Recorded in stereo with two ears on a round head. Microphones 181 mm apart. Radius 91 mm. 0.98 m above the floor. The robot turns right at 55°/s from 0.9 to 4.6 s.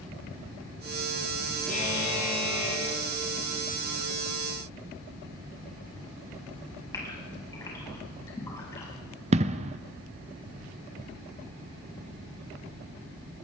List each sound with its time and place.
1.7 s a buzzer: 45° left, 8.5 m; by 3.0 s 115° left, 8.5 m
6.9 s a gasp: 15° left (ahead or behind), 6 m
9.3 s an explosion: 30° right (ahead or behind), 0.6 m